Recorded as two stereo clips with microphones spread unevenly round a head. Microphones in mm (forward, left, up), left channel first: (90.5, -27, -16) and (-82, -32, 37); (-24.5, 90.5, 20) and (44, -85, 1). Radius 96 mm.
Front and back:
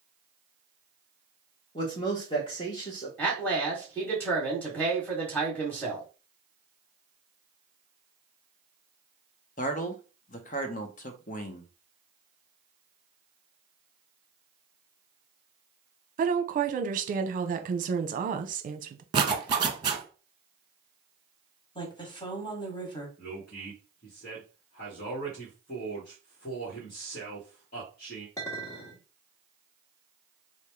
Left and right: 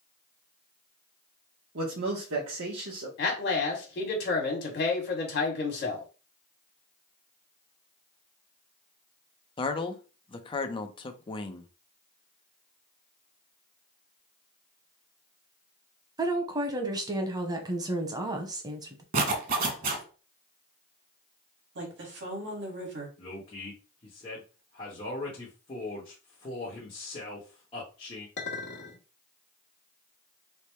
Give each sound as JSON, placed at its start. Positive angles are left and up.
{"t": 1.8, "sound": "a man speaking", "azimuth_deg": -55, "distance_m": 1.0}
{"t": 3.2, "sound": "a man speaking", "azimuth_deg": 75, "distance_m": 1.7}
{"t": 9.6, "sound": "a man speaking", "azimuth_deg": 45, "distance_m": 0.6}
{"t": 16.2, "sound": "a woman speaking", "azimuth_deg": -130, "distance_m": 0.7}
{"t": 19.1, "sound": "a zipper", "azimuth_deg": -110, "distance_m": 1.0}
{"t": 21.8, "sound": "a woman speaking", "azimuth_deg": -55, "distance_m": 1.6}
{"t": 23.2, "sound": "a man speaking", "azimuth_deg": 50, "distance_m": 1.1}
{"t": 28.4, "sound": "a clink", "azimuth_deg": 80, "distance_m": 1.3}